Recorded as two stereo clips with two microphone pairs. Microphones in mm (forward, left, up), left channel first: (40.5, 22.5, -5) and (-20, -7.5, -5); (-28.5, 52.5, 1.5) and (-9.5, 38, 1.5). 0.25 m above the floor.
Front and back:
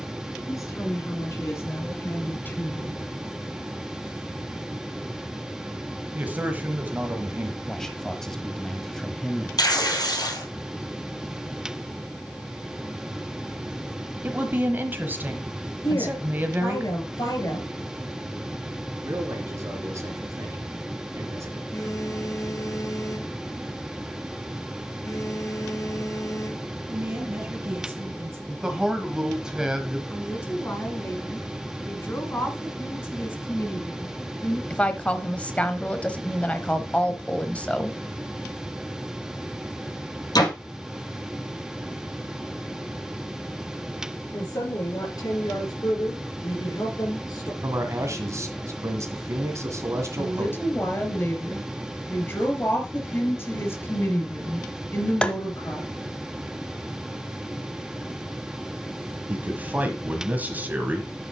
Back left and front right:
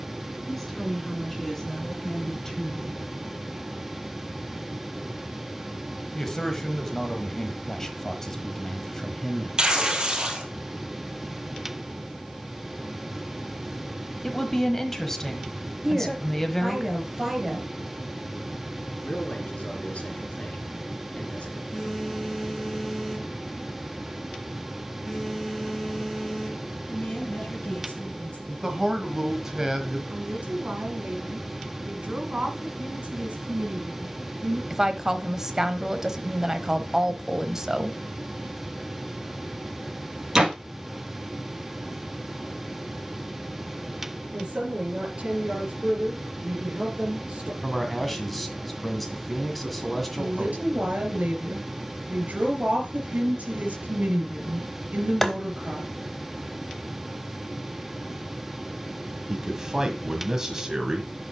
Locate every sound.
0.5 s a woman speaking: 60° left, 3.5 m; by 3.0 s 95° left, 2.0 m
6.1 s a man speaking: 175° right, 1.2 m
7.7 s a man speaking: 105° left, 1.1 m
9.6 s tearing paper: 20° left, 2 m
14.2 s a woman speaking: 165° right, 1.4 m
15.8 s a woman speaking: 40° left, 5 m
19.0 s a man speaking: 170° left, 3 m
21.7 s a phone buzzing: 50° left, 3.5 m
26.9 s a woman speaking: 165° left, 3.5 m
28.5 s a man speaking: 85° right, 1.5 m
30.1 s a woman speaking: 20° right, 3 m
34.7 s a woman speaking: 5° left, 1.0 m
40.4 s a door slam: 30° left, 4.5 m
44.3 s a woman speaking: 10° left, 4 m
47.6 s a man speaking: 135° right, 1.9 m
50.2 s a woman speaking: 25° right, 4 m
55.2 s tapping: 85° left, 0.8 m
59.3 s a man speaking: 100° right, 1.3 m